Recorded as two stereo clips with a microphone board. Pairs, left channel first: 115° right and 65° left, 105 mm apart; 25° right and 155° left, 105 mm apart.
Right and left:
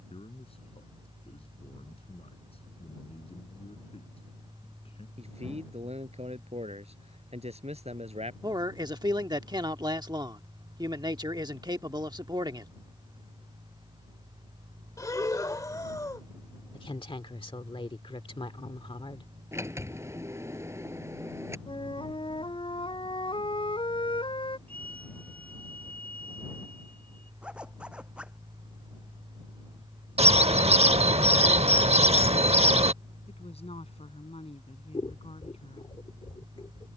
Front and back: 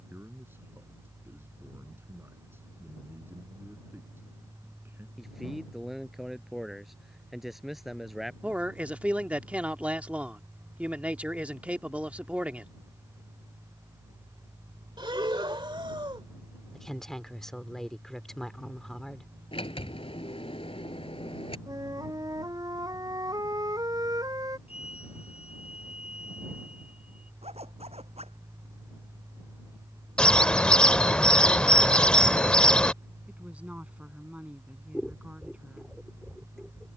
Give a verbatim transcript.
Here in the spot is born tonight the moving graffiti. You feed the lemon-coated porters and dismiss them as rap. Horror is a feeling that cannot last long. Human nature is incapable of supporting it. The cantankerous old lady gripped my arm hard. It was not for her money that he regarded her.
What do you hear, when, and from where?
0.1 s a man speaking: 135° right
5.2 s a man speaking: 70° left
8.4 s a man speaking: 85° left
15.0 s breathing: 165° right
16.7 s a woman speaking: 105° right
19.5 s a sliding door: 5° left
21.7 s a flute: 150° right
24.7 s a violin: 40° right
27.4 s a zipper: 145° left
30.2 s a bird: 60° left
33.3 s a woman speaking: 125° right
34.9 s scissors: 110° right